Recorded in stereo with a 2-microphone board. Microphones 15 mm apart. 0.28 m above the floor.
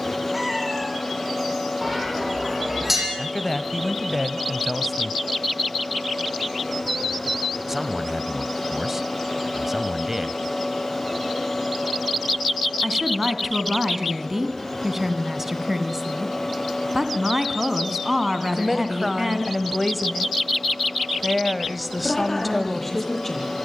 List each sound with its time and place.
0.3 s a cat meowing: 10° right (ahead or behind), 7 m
1.8 s a bell: 10° right (ahead or behind), 8 m
3.2 s a man speaking: 5° left (ahead or behind), 1.5 m
7.7 s a man speaking: 15° right (ahead or behind), 1.2 m
12.8 s a woman speaking: 15° right (ahead or behind), 2.5 m
18.4 s a woman speaking: 5° left (ahead or behind), 1.5 m
22.0 s a woman speaking: 20° left (ahead or behind), 8 m